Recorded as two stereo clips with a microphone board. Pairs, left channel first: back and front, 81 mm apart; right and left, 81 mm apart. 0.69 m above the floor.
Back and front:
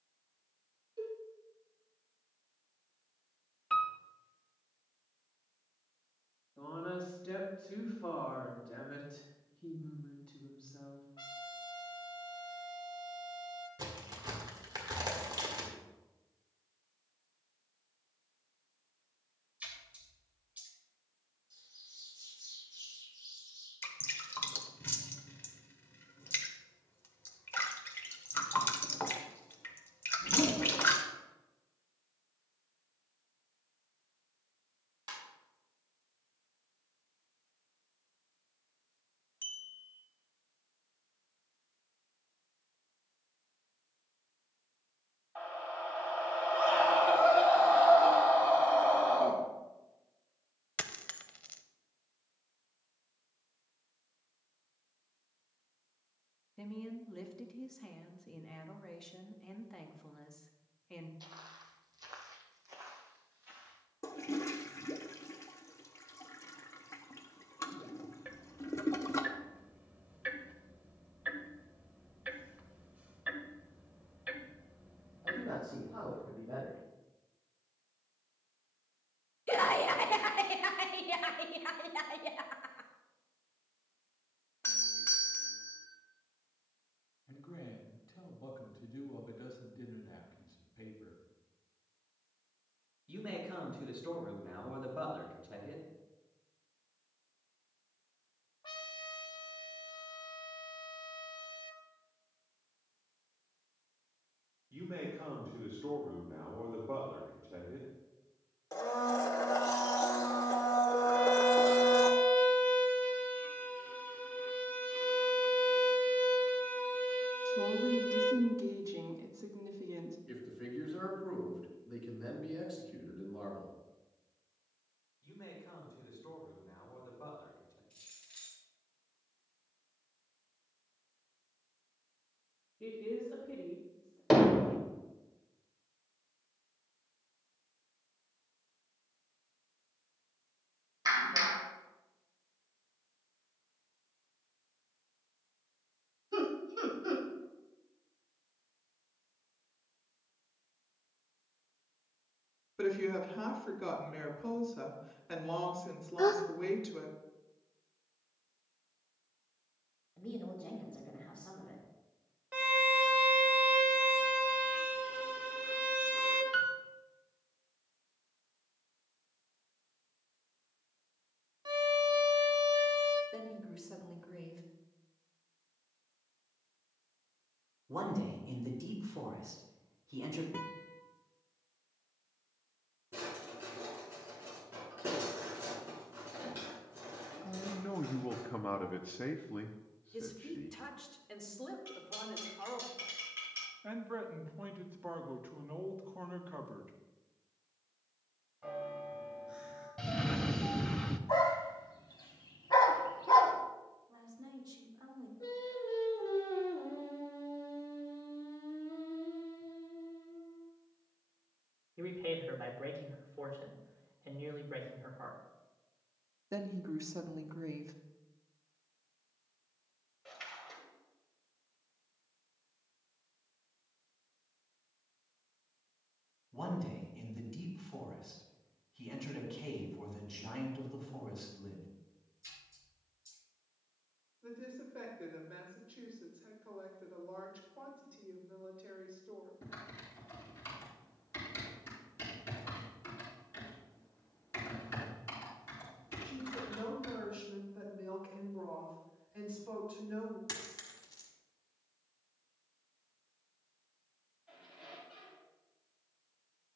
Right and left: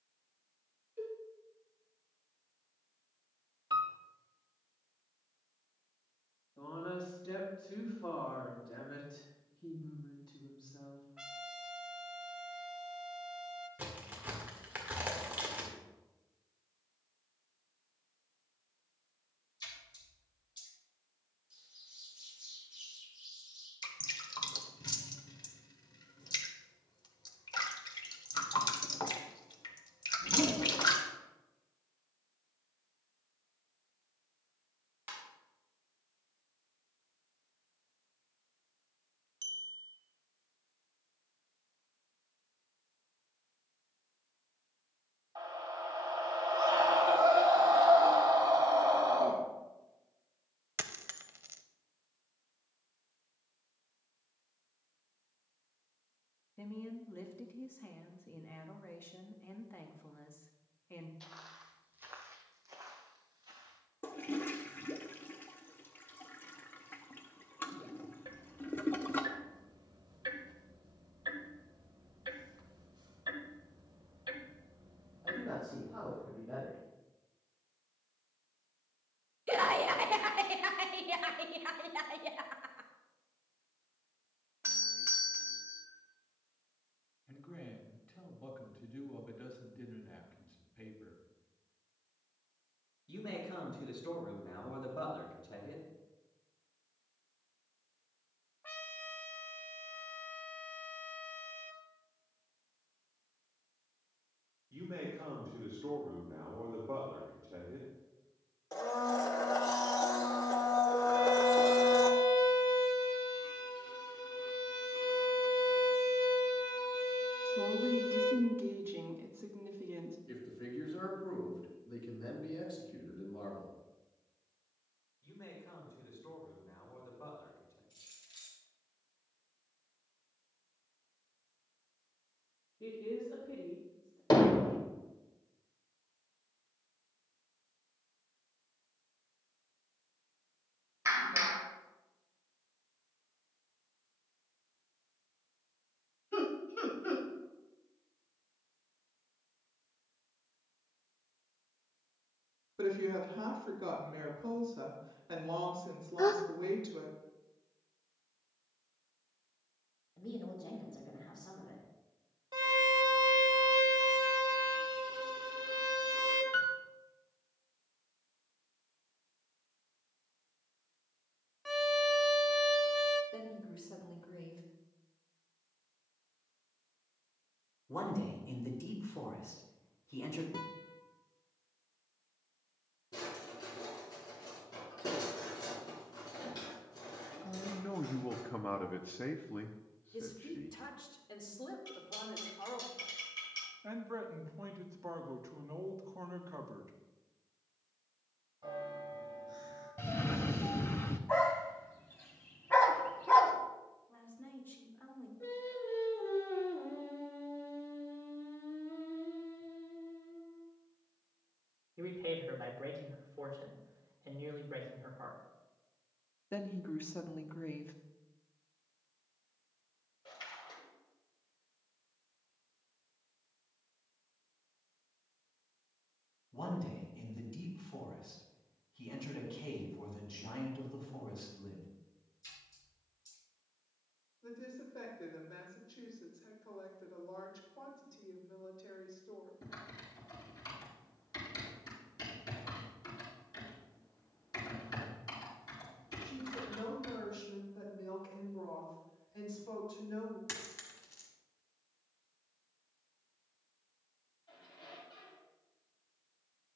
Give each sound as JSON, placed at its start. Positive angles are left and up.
{"t": 1.0, "sound": "a cowbell", "azimuth_deg": 25, "distance_m": 4.0}
{"t": 3.7, "sound": "a piano", "azimuth_deg": 95, "distance_m": 0.7}
{"t": 6.6, "sound": "a woman speaking", "azimuth_deg": -105, "distance_m": 4.5}
{"t": 11.2, "sound": "a trumpet", "azimuth_deg": 170, "distance_m": 1.4}
{"t": 13.8, "sound": "a crack", "azimuth_deg": 25, "distance_m": 1.8}
{"t": 19.6, "sound": "a splash", "azimuth_deg": -70, "distance_m": 2.5}
{"t": 21.5, "sound": "a bird", "azimuth_deg": 10, "distance_m": 3.5}
{"t": 23.8, "sound": "dripping", "azimuth_deg": -120, "distance_m": 1.0}
{"t": 30.2, "sound": "a zipper", "azimuth_deg": -80, "distance_m": 5.0}
{"t": 35.1, "sound": "a ringtone", "azimuth_deg": 25, "distance_m": 5.0}
{"t": 39.4, "sound": "a clink", "azimuth_deg": 110, "distance_m": 1.2}
{"t": 45.4, "sound": "a scream", "azimuth_deg": 75, "distance_m": 1.5}
{"t": 50.8, "sound": "a dropped coin", "azimuth_deg": 125, "distance_m": 0.5}
{"t": 56.6, "sound": "a woman speaking", "azimuth_deg": -100, "distance_m": 1.2}
{"t": 61.2, "sound": "footsteps", "azimuth_deg": -10, "distance_m": 1.3}
{"t": 64.0, "sound": "a toilet flushing", "azimuth_deg": -145, "distance_m": 0.7}
{"t": 68.2, "sound": "ticking", "azimuth_deg": 70, "distance_m": 1.0}
{"t": 75.2, "sound": "a man speaking", "azimuth_deg": 5, "distance_m": 4.5}
{"t": 79.5, "sound": "laughter", "azimuth_deg": 135, "distance_m": 1.0}
{"t": 84.6, "sound": "a doorbell", "azimuth_deg": 135, "distance_m": 1.6}
{"t": 87.3, "sound": "a man speaking", "azimuth_deg": -155, "distance_m": 2.0}
{"t": 93.1, "sound": "a man speaking", "azimuth_deg": -75, "distance_m": 4.0}
{"t": 98.6, "sound": "a trumpet", "azimuth_deg": -155, "distance_m": 0.6}
{"t": 104.7, "sound": "a man speaking", "azimuth_deg": 50, "distance_m": 2.0}
{"t": 108.7, "sound": "a blender", "azimuth_deg": -130, "distance_m": 1.2}
{"t": 111.1, "sound": "a violin", "azimuth_deg": -115, "distance_m": 0.9}
{"t": 117.5, "sound": "a woman speaking", "azimuth_deg": 35, "distance_m": 1.5}
{"t": 120.3, "sound": "a man speaking", "azimuth_deg": -85, "distance_m": 5.0}
{"t": 125.2, "sound": "a man speaking", "azimuth_deg": -130, "distance_m": 4.5}
{"t": 127.9, "sound": "keys jangling", "azimuth_deg": -105, "distance_m": 3.0}
{"t": 132.8, "sound": "a woman speaking", "azimuth_deg": -100, "distance_m": 3.5}
{"t": 134.3, "sound": "hammering", "azimuth_deg": -85, "distance_m": 2.5}
{"t": 141.1, "sound": "a clap", "azimuth_deg": 35, "distance_m": 2.5}
{"t": 146.3, "sound": "laughter", "azimuth_deg": -25, "distance_m": 4.5}
{"t": 152.8, "sound": "a woman speaking", "azimuth_deg": 90, "distance_m": 2.5}
{"t": 156.2, "sound": "a gasp", "azimuth_deg": -135, "distance_m": 0.6}
{"t": 160.2, "sound": "a woman speaking", "azimuth_deg": -105, "distance_m": 3.5}
{"t": 162.5, "sound": "a violin", "azimuth_deg": 70, "distance_m": 1.4}
{"t": 166.5, "sound": "a piano", "azimuth_deg": -90, "distance_m": 1.1}
{"t": 171.7, "sound": "a violin", "azimuth_deg": 0, "distance_m": 1.0}
{"t": 173.3, "sound": "a woman speaking", "azimuth_deg": -85, "distance_m": 2.0}
{"t": 177.9, "sound": "a man speaking", "azimuth_deg": -40, "distance_m": 2.5}
{"t": 180.5, "sound": "a guitar", "azimuth_deg": -120, "distance_m": 0.5}
{"t": 183.1, "sound": "a drawer", "azimuth_deg": -60, "distance_m": 5.0}
{"t": 187.4, "sound": "a man speaking", "azimuth_deg": -130, "distance_m": 0.6}
{"t": 190.1, "sound": "a woman speaking", "azimuth_deg": -95, "distance_m": 1.8}
{"t": 191.8, "sound": "cutlery clinking", "azimuth_deg": -60, "distance_m": 5.5}
{"t": 193.8, "sound": "a man speaking", "azimuth_deg": 55, "distance_m": 1.2}
{"t": 198.6, "sound": "a bell", "azimuth_deg": 70, "distance_m": 4.5}
{"t": 200.0, "sound": "a cough", "azimuth_deg": -100, "distance_m": 0.7}
{"t": 201.3, "sound": "a dog barking", "azimuth_deg": -150, "distance_m": 1.5}
{"t": 204.1, "sound": "a woman speaking", "azimuth_deg": -25, "distance_m": 2.5}
{"t": 205.4, "sound": "singing", "azimuth_deg": -145, "distance_m": 3.5}
{"t": 212.0, "sound": "a man speaking", "azimuth_deg": 45, "distance_m": 2.5}
{"t": 216.5, "sound": "a woman speaking", "azimuth_deg": -30, "distance_m": 0.9}
{"t": 220.2, "sound": "a splash", "azimuth_deg": -95, "distance_m": 2.5}
{"t": 226.5, "sound": "a man speaking", "azimuth_deg": -90, "distance_m": 4.0}
{"t": 232.4, "sound": "a splash", "azimuth_deg": -50, "distance_m": 4.0}
{"t": 234.4, "sound": "a woman speaking", "azimuth_deg": -70, "distance_m": 3.0}
{"t": 239.6, "sound": "typing on a keyboard", "azimuth_deg": -120, "distance_m": 4.0}
{"t": 246.2, "sound": "a woman speaking", "azimuth_deg": -75, "distance_m": 4.5}
{"t": 250.5, "sound": "a dropped coin", "azimuth_deg": -145, "distance_m": 1.7}
{"t": 254.5, "sound": "a squeak", "azimuth_deg": -75, "distance_m": 5.0}